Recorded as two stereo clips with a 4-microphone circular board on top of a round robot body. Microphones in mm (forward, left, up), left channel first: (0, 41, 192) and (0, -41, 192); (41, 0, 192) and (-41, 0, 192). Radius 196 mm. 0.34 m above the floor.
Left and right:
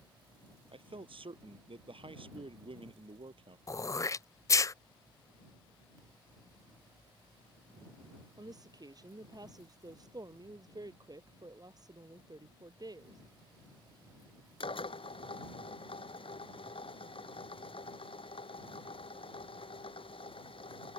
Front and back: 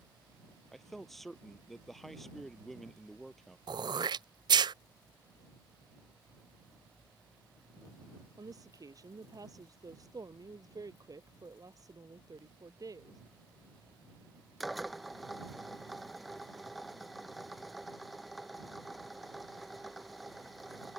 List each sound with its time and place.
0.7 s a man speaking: 85° right
3.7 s throat clearing: 145° left
8.4 s a woman speaking: 135° right
14.6 s a drill: 90° left